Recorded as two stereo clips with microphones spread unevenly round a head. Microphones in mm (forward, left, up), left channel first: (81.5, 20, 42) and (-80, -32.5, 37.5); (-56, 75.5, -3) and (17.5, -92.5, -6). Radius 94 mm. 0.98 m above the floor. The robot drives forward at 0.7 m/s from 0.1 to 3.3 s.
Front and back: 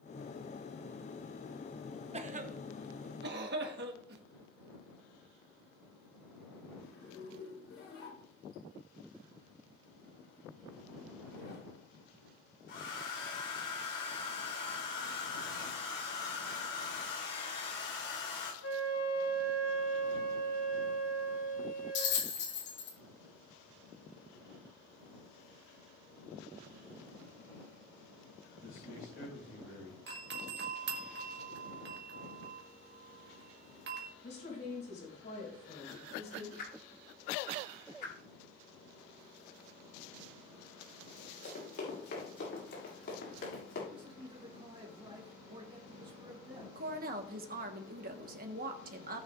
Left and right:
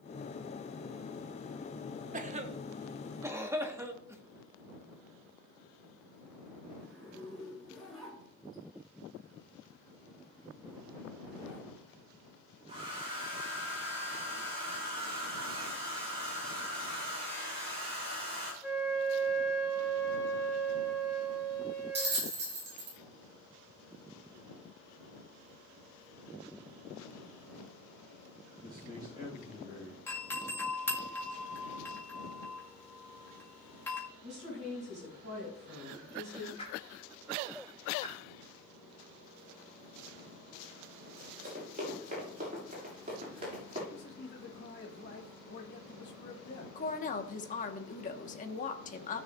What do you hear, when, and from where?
2.1 s a cough: 110° right, 1.1 m; by 4.2 s 140° right, 1.5 m
6.8 s a zipper: 25° left, 6 m
12.7 s a hair dryer: 5° right, 3.5 m
18.6 s a flute: 20° left, 4.5 m
21.9 s a bell: 5° right, 4 m
28.6 s a man speaking: straight ahead, 7 m
30.1 s a doorbell: 170° right, 1.9 m
34.2 s a woman speaking: 10° right, 5.5 m
36.6 s a whoosh: 50° left, 4.5 m
41.1 s running footsteps: 15° right, 6 m; by 43.8 s 5° right, 8 m
43.9 s a man speaking: 140° left, 1.9 m
46.8 s a woman speaking: 160° left, 1.5 m